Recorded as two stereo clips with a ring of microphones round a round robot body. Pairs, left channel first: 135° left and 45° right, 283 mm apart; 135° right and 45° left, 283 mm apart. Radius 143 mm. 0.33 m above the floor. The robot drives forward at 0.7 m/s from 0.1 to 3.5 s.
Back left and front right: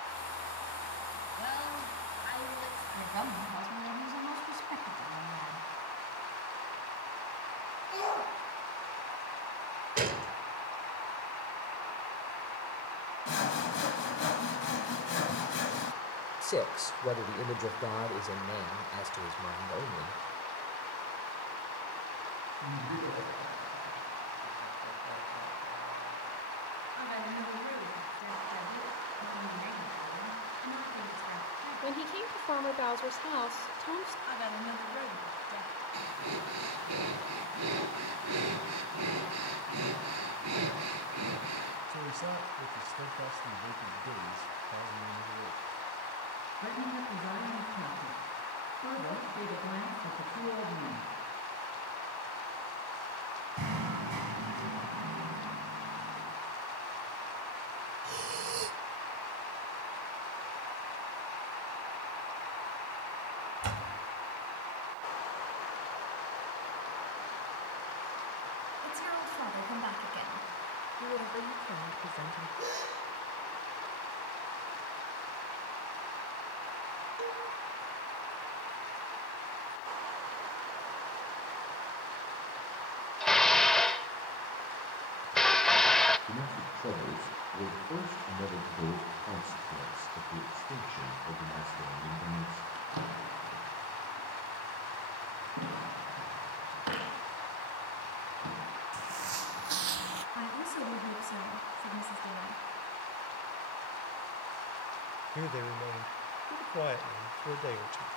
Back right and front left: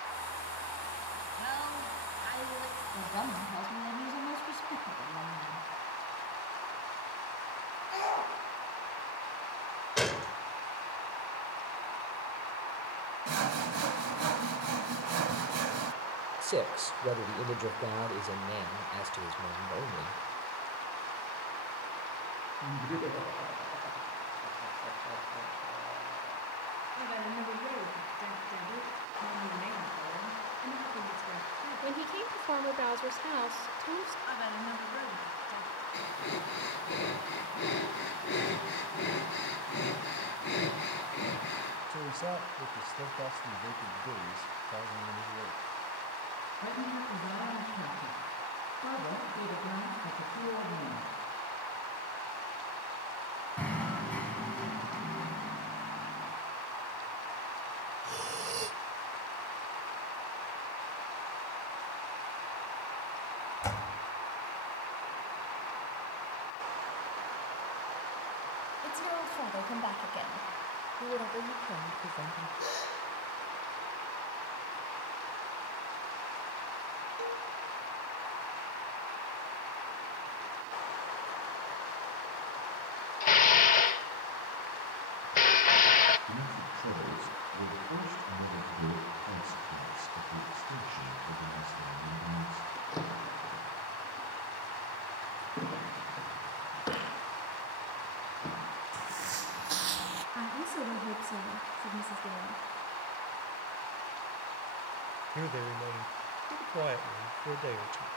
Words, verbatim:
Wel, eigenlijk, wat wel mag was, maar dan moest ik nog eens spotten komen. Six, whether the image of God is in man as to his mind only. When he came to Farmer Bowser's house, Tom... I got another room. So he sat with the steadfastly vacant gaze, pausing in his work. Reginald was right on his mountain. Father gave a glance at the two old men. It's your old father come back again. He would have been returned presenting. Trolls were the first meditative consequence of the extinction of the Macedonian dynasty. I also would hope so, said Missus Dillon. Here they remained pretty quietly for a day or two.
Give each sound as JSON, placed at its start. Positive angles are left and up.
{"t": 1.4, "sound": "a woman speaking", "azimuth_deg": 75, "distance_m": 3.0}
{"t": 2.9, "sound": "a woman speaking", "azimuth_deg": -55, "distance_m": 2.5}
{"t": 7.9, "sound": "a shout", "azimuth_deg": -150, "distance_m": 7.5}
{"t": 10.0, "sound": "a gunshot", "azimuth_deg": -45, "distance_m": 1.0}
{"t": 13.3, "sound": "sawing", "azimuth_deg": 85, "distance_m": 0.6}
{"t": 16.4, "sound": "a man speaking", "azimuth_deg": 75, "distance_m": 1.3}
{"t": 22.6, "sound": "laughter", "azimuth_deg": -40, "distance_m": 5.5}
{"t": 27.0, "sound": "a woman speaking", "azimuth_deg": -20, "distance_m": 6.0}
{"t": 31.8, "sound": "a woman speaking", "azimuth_deg": 85, "distance_m": 1.0}
{"t": 34.3, "sound": "a woman speaking", "azimuth_deg": -170, "distance_m": 2.5}
{"t": 35.9, "sound": "breathing", "azimuth_deg": -80, "distance_m": 3.5}
{"t": 41.9, "sound": "a man speaking", "azimuth_deg": -25, "distance_m": 1.4}
{"t": 46.6, "sound": "a man speaking", "azimuth_deg": -170, "distance_m": 6.5}
{"t": 53.6, "sound": "knocking", "azimuth_deg": -50, "distance_m": 2.5}
{"t": 58.0, "sound": "breathing", "azimuth_deg": -20, "distance_m": 0.6}
{"t": 63.6, "sound": "a door slam", "azimuth_deg": -60, "distance_m": 1.4}
{"t": 68.8, "sound": "a woman speaking", "azimuth_deg": -65, "distance_m": 2.5}
{"t": 71.0, "sound": "a woman speaking", "azimuth_deg": 145, "distance_m": 1.1}
{"t": 72.6, "sound": "a gasp", "azimuth_deg": -110, "distance_m": 7.5}
{"t": 77.2, "sound": "a cowbell", "azimuth_deg": 5, "distance_m": 5.5}
{"t": 83.2, "sound": "dishes clattering", "azimuth_deg": -140, "distance_m": 0.6}
{"t": 86.3, "sound": "a man speaking", "azimuth_deg": 55, "distance_m": 6.0}
{"t": 92.8, "sound": "a drawer", "azimuth_deg": -55, "distance_m": 7.5}
{"t": 98.9, "sound": "footsteps", "azimuth_deg": -10, "distance_m": 1.4}
{"t": 100.3, "sound": "a woman speaking", "azimuth_deg": 130, "distance_m": 4.0}
{"t": 105.3, "sound": "a man speaking", "azimuth_deg": 85, "distance_m": 1.0}